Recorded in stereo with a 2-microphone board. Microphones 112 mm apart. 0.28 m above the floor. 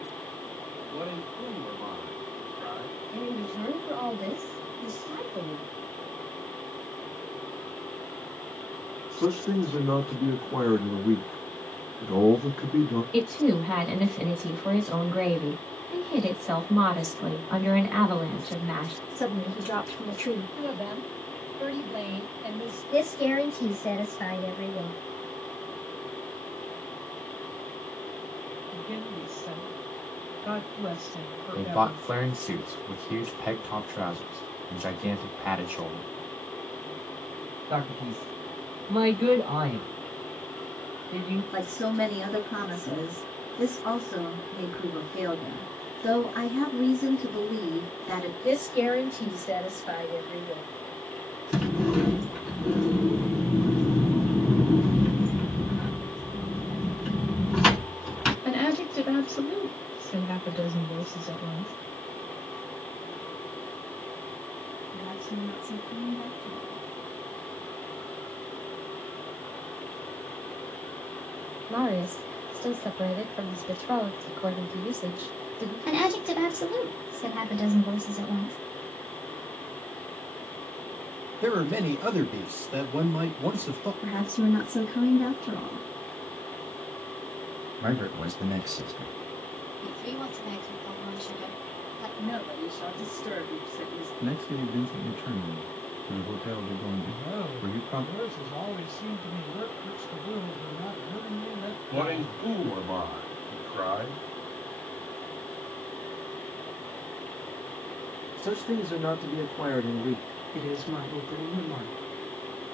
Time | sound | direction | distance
0.9 | a man speaking | 25° right (ahead or behind) | 2 m
3.1 | a woman speaking | 10° right (ahead or behind) | 1.4 m
9.2 | a man speaking | 10° left (ahead or behind) | 2 m
13.1 | a woman speaking | centre (ahead or behind) | 1.4 m
19.2 | a woman speaking | 25° left (ahead or behind) | 1.7 m
20.6 | a woman speaking | 10° right (ahead or behind) | 0.9 m
22.9 | a woman speaking | 20° left (ahead or behind) | 1.5 m
28.7 | a woman speaking | centre (ahead or behind) | 1.1 m
31.6 | a man speaking | 10° right (ahead or behind) | 1.2 m
37.7 | a man speaking | 40° right (ahead or behind) | 1.4 m
41.5 | a woman speaking | 15° left (ahead or behind) | 2.5 m
48.4 | a woman speaking | 20° left (ahead or behind) | 1.2 m
51.5 | a sliding door | 5° right (ahead or behind) | 2.5 m
58.5 | a woman speaking | 10° left (ahead or behind) | 1.0 m
64.9 | a woman speaking | 15° left (ahead or behind) | 2.5 m
71.7 | a woman speaking | 20° right (ahead or behind) | 1.0 m
75.9 | a woman speaking | 10° right (ahead or behind) | 1.4 m
81.4 | a man speaking | 20° right (ahead or behind) | 0.9 m
84.0 | a woman speaking | 10° left (ahead or behind) | 2 m
87.8 | a man speaking | 35° right (ahead or behind) | 1.2 m
89.8 | a woman speaking | 10° left (ahead or behind) | 2.5 m
92.2 | a woman speaking | 10° left (ahead or behind) | 2 m
94.2 | a man speaking | 15° right (ahead or behind) | 0.9 m
97.0 | a man speaking | 20° left (ahead or behind) | 1.3 m
101.9 | a man speaking | 20° right (ahead or behind) | 1.7 m
108.4 | a man speaking | 20° left (ahead or behind) | 1.4 m
110.5 | a woman speaking | 5° left (ahead or behind) | 1.9 m